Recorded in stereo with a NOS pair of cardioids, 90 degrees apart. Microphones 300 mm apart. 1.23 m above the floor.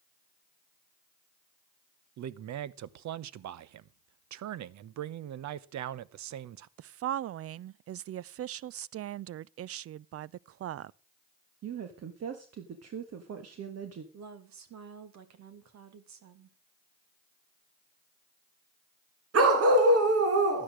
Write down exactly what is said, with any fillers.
Ligmagta plunged by him, turning and bringing the knife down at the same time. The following is the official standard issued by the club. You have confessed to the truth of what she alleged. Love smiled like an unclouded sun.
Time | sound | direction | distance
2.2 | a man speaking | 70° right | 0.9 m
6.8 | a woman speaking | 55° right | 0.5 m
11.6 | a woman speaking | 55° right | 1.6 m
14.1 | a woman speaking | 65° right | 2 m
19.3 | a dog barking | 55° right | 3 m